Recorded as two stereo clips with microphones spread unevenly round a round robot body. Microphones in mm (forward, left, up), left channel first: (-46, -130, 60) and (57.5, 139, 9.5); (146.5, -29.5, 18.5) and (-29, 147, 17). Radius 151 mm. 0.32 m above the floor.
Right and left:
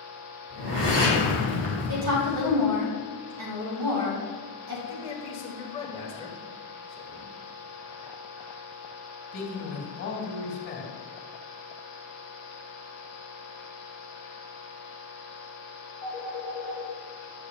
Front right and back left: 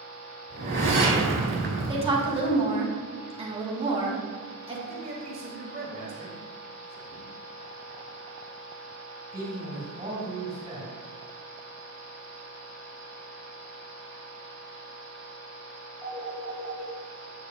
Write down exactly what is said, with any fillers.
They talked a little more, and a little more, and give me a piece of your bread, master. Speaking with all due respect,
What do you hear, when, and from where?
0.5 s a whoosh: 105° left, 2.5 m
1.9 s a woman speaking: 70° left, 2.5 m
4.9 s a man speaking: 175° left, 1.4 m
9.3 s a man speaking: 155° right, 2.5 m
16.0 s a phone ringing: 50° left, 2.5 m